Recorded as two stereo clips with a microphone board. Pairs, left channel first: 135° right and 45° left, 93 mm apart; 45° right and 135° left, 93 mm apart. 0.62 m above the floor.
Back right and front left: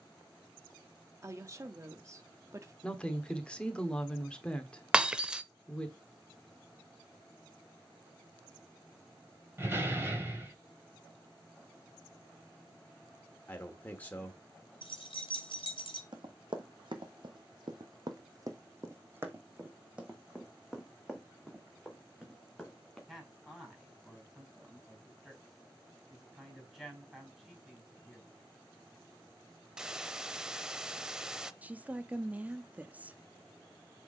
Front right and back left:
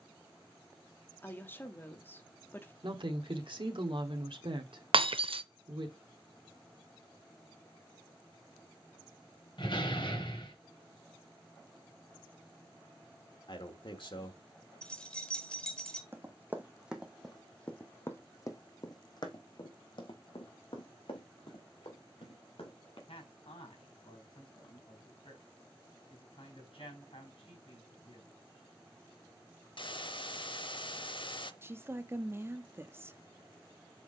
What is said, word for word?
Alyosha rose, but nothing could exceed the love and respect with I don't think so. Cat eye or something as you search is a kind of gem found seeping here. She's like a mantis.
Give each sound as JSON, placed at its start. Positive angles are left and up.
{"t": 1.2, "sound": "a woman speaking", "azimuth_deg": 10, "distance_m": 1.0}
{"t": 2.8, "sound": "a woman speaking", "azimuth_deg": 150, "distance_m": 1.4}
{"t": 4.9, "sound": "breaking glass", "azimuth_deg": 125, "distance_m": 0.6}
{"t": 9.6, "sound": "a door slam", "azimuth_deg": -15, "distance_m": 2.5}
{"t": 13.5, "sound": "a man speaking", "azimuth_deg": -65, "distance_m": 1.4}
{"t": 14.8, "sound": "keys jangling", "azimuth_deg": -125, "distance_m": 1.4}
{"t": 16.1, "sound": "running footsteps", "azimuth_deg": 70, "distance_m": 1.5}
{"t": 23.1, "sound": "a man speaking", "azimuth_deg": -35, "distance_m": 4.5}
{"t": 29.8, "sound": "a hiss", "azimuth_deg": -35, "distance_m": 0.6}
{"t": 31.6, "sound": "a woman speaking", "azimuth_deg": 100, "distance_m": 0.6}